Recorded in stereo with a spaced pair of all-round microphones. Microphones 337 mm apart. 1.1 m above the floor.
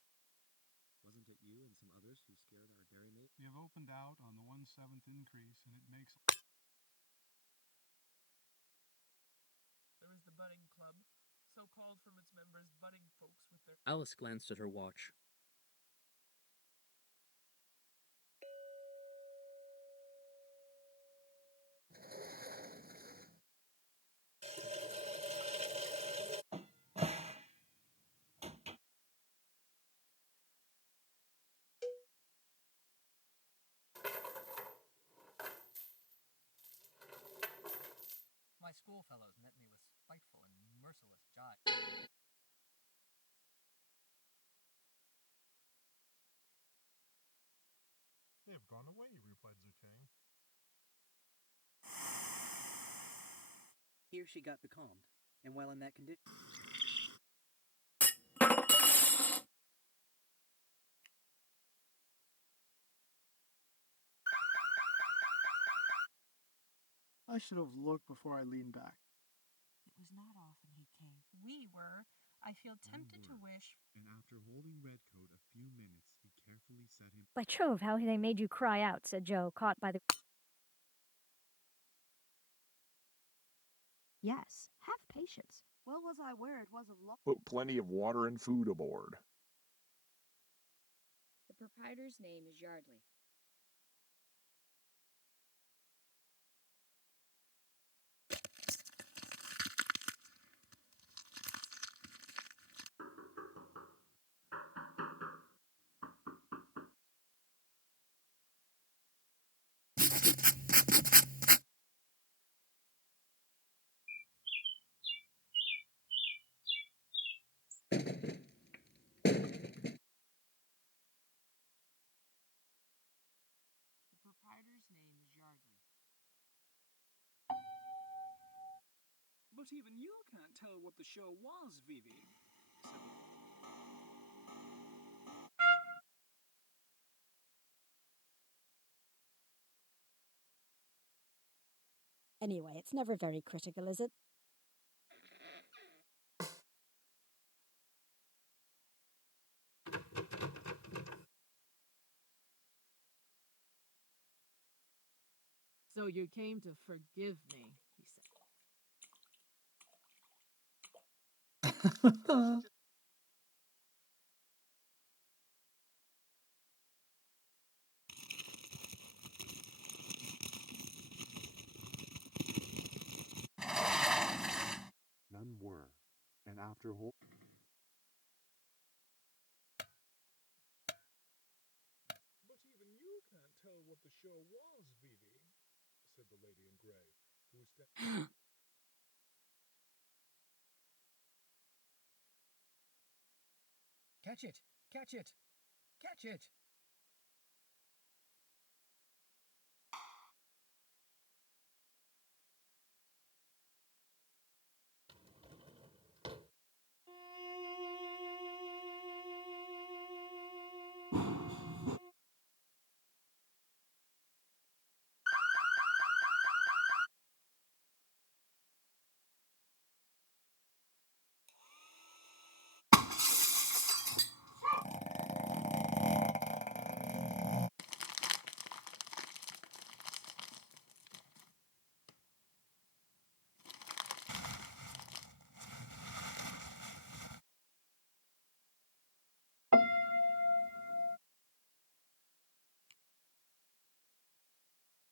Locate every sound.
1.0 s a man speaking: 55° right (ahead or behind)
3.4 s a man speaking: 75° right (ahead or behind)
6.3 s breaking glass: 45° left (ahead or behind)
10.0 s a woman speaking: 55° right (ahead or behind)
13.9 s a man speaking: 30° left (ahead or behind)
18.4 s a clink: 20° right (ahead or behind)
21.9 s a sliding door: 25° right (ahead or behind)
24.4 s a running tap: 20° right (ahead or behind)
26.5 s a cupboard door: 20° right (ahead or behind)
31.8 s a cowbell: centre (ahead or behind)
34.0 s a rattle: centre (ahead or behind)
38.6 s a man speaking: 80° left
41.7 s a car horn: 15° left (ahead or behind)
48.5 s a man speaking: 85° left
51.8 s frying: 75° right (ahead or behind)
54.1 s a man speaking: 30° right (ahead or behind)
56.3 s a bird: 60° right (ahead or behind)
58.0 s a clunk: 5° left (ahead or behind)
61.0 s a finger snap: 80° right
64.3 s an alarm: 30° left (ahead or behind)
67.3 s a man speaking: 80° left
69.9 s a woman speaking: 70° left (ahead or behind)
71.3 s a woman speaking: 65° right (ahead or behind)
72.8 s a man speaking: 60° right (ahead or behind)
77.4 s a woman speaking: 5° right (ahead or behind)
80.1 s breaking glass: 50° left (ahead or behind)
84.2 s a woman speaking: 60° left (ahead or behind)
85.9 s a woman speaking: 80° right
87.3 s a man speaking: 10° right (ahead or behind)
91.5 s a woman speaking: 30° right (ahead or behind)
98.3 s tearing paper: 40° right (ahead or behind)
103.0 s knocking: 45° right (ahead or behind)
110.0 s writing: 25° right (ahead or behind)
114.1 s a bird: 65° right (ahead or behind)
117.9 s a thud: 30° left (ahead or behind)
124.1 s a woman speaking: 75° right (ahead or behind)
127.5 s a piano: 90° right
129.5 s a man speaking: 55° right (ahead or behind)
132.1 s a chime: 75° right (ahead or behind)
135.6 s a trumpet: 55° right (ahead or behind)
142.4 s a woman speaking: 15° right (ahead or behind)
145.1 s a squeak: 30° right (ahead or behind)
146.4 s a snare drum: 10° right (ahead or behind)
149.9 s a rattle: 50° left (ahead or behind)
155.9 s a woman speaking: 55° right (ahead or behind)
157.5 s a splash: 5° right (ahead or behind)
161.6 s a giggle: 10° right (ahead or behind)
168.1 s crumpling: 50° right (ahead or behind)
173.6 s a sliding door: centre (ahead or behind)
175.3 s a man speaking: 10° right (ahead or behind)
177.2 s a gunshot: 70° right (ahead or behind)
179.8 s a clunk: 30° left (ahead or behind)
182.4 s a man speaking: 35° left (ahead or behind)
188.0 s a gasp: 55° right (ahead or behind)
194.2 s a man speaking: 30° right (ahead or behind)
199.9 s a clap: 65° right (ahead or behind)
205.1 s a drawer: 15° right (ahead or behind)
207.1 s a violin: 15° right (ahead or behind)
211.1 s running footsteps: 60° right (ahead or behind)
215.3 s an alarm: 40° left (ahead or behind)
221.5 s a hair dryer: 50° right (ahead or behind)
222.9 s breaking glass: 80° right
224.7 s a zipper: 20° left (ahead or behind)
227.8 s crumpling: 75° left (ahead or behind)
234.3 s tearing paper: 65° right (ahead or behind)
239.7 s a piano: 55° right (ahead or behind)
242.9 s a finger snap: 15° right (ahead or behind)